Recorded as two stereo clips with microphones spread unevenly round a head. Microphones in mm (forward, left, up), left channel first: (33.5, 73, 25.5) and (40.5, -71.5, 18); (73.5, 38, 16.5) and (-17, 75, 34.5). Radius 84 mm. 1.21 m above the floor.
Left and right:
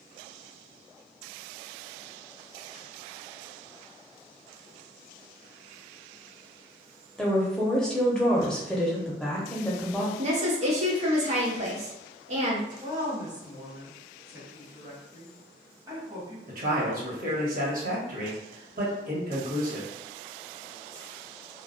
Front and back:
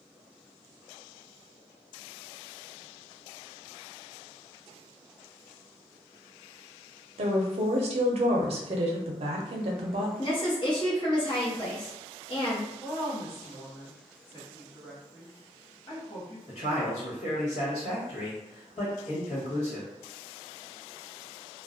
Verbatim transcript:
There were four steel drawers fitted in the back and at the bottom. Nessus issued from his hiding place, and... Well, Miss Lorna, said he directly, I hope you... The trials were fairly satisfactory, but inconclusive.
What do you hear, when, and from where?
7.2 s a woman speaking: straight behind, 0.6 m
10.2 s a woman speaking: 50° right, 1.0 m
12.8 s a woman speaking: 20° right, 1.5 m
16.5 s a man speaking: 60° right, 1.3 m